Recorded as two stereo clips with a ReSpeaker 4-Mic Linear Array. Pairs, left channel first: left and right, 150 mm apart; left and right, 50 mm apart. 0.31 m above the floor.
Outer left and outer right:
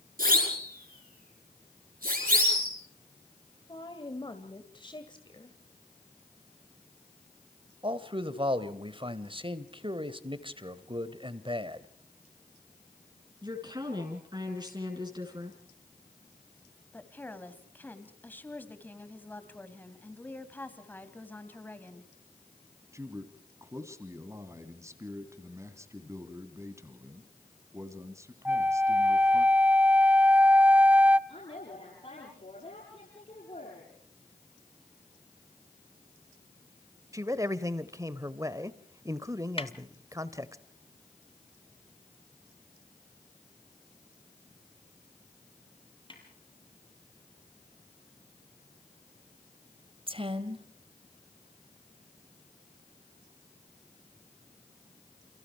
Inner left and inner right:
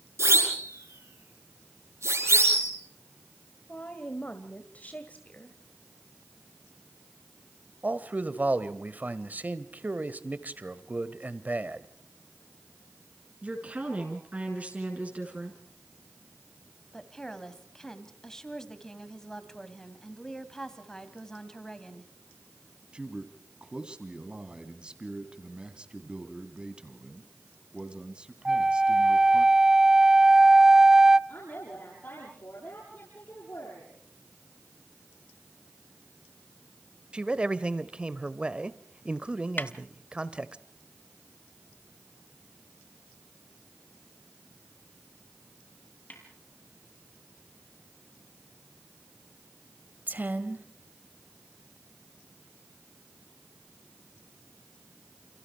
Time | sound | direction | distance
0.2 | a siren | 70° right (ahead or behind) | 6.5 m
3.7 | a woman speaking | 30° left (ahead or behind) | 1.7 m
7.8 | a man speaking | 35° right (ahead or behind) | 1.3 m
13.4 | a woman speaking | 30° right (ahead or behind) | 4 m
16.9 | a woman speaking | 10° left (ahead or behind) | 2 m
22.9 | a man speaking | 20° right (ahead or behind) | 2.5 m
28.4 | a flute | 10° right (ahead or behind) | 0.6 m
31.3 | a woman speaking | 45° left (ahead or behind) | 8.5 m
37.1 | a man speaking | 20° right (ahead or behind) | 1.0 m
39.6 | a snare drum | 40° left (ahead or behind) | 1.1 m
46.1 | a snare drum | 35° left (ahead or behind) | 5 m
50.1 | a woman speaking | 40° right (ahead or behind) | 1.7 m